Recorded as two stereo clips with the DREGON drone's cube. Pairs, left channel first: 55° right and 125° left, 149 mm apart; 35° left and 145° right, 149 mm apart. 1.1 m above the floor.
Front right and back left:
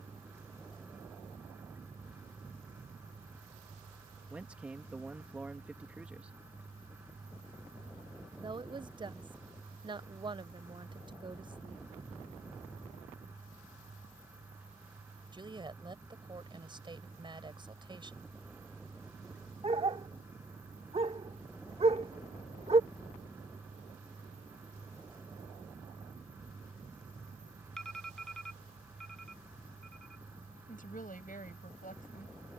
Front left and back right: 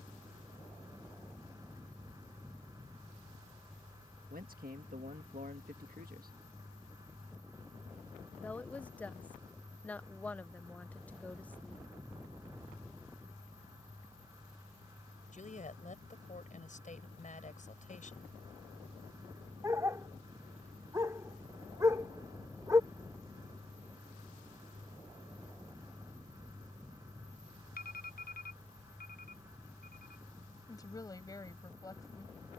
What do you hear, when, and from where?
4.3 s a man speaking: 155° right
8.4 s a woman speaking: 105° left
15.3 s a woman speaking: 65° left
19.6 s a dog barking: 150° left
27.8 s an alarm: 30° left
30.7 s a woman speaking: 30° right